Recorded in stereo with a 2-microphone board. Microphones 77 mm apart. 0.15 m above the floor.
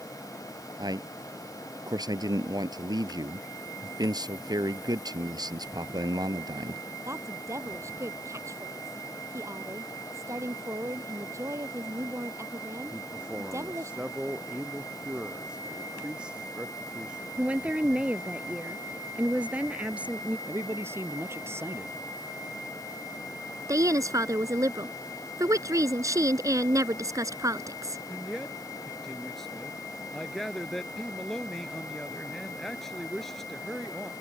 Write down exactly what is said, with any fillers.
I, of course, I didn't want to leave you. You've been so very good to me since Papa and Mama died. That's a devilish good catchphrase, he added, starting forward in the joy of his newborn epigram. He performed devilish... several able cures to increase his reputation. He went there in May of that year, and was then absent... Everybody seemed much excited. Diana's father was a liberal, for which reason she and Anne never discussed politics. And yet, continued Smith, I gather that P. Maloney, on the other hand, actually wishes to hurry on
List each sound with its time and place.
0.8 s a man speaking: 65° right (ahead or behind)
7.0 s a woman speaking: 40° right (ahead or behind)
12.9 s a man speaking: 10° right (ahead or behind)
17.4 s a woman speaking: 20° right (ahead or behind)
20.5 s a man speaking: 35° right (ahead or behind)
23.7 s a woman speaking: 50° right (ahead or behind)
28.1 s a man speaking: 5° left (ahead or behind)